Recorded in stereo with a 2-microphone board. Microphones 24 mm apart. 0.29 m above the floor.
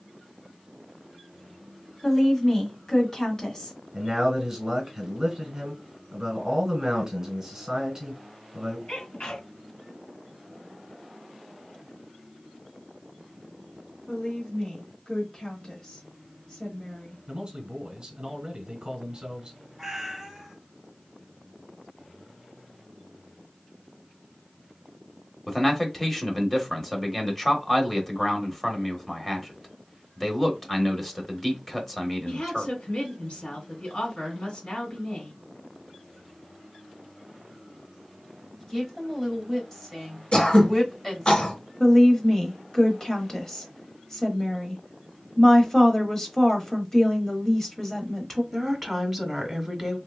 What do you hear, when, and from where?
2.0 s a woman speaking: 30° left (ahead or behind), 1.5 m
3.9 s a man speaking: 25° right (ahead or behind), 1.6 m
8.9 s a sneeze: 65° left (ahead or behind), 2.5 m
14.1 s a woman speaking: 35° left (ahead or behind), 1.3 m
17.3 s a man speaking: 35° right (ahead or behind), 1.3 m
19.8 s a cat meowing: 5° right (ahead or behind), 1.0 m
25.5 s a man speaking: 10° left (ahead or behind), 1.0 m
32.2 s a woman speaking: 60° left (ahead or behind), 2.5 m
38.6 s a woman speaking: 15° left (ahead or behind), 1.6 m
40.3 s throat clearing: 55° left (ahead or behind), 2 m
41.8 s a woman speaking: 25° left (ahead or behind), 1.0 m
48.5 s a woman speaking: centre (ahead or behind), 1.1 m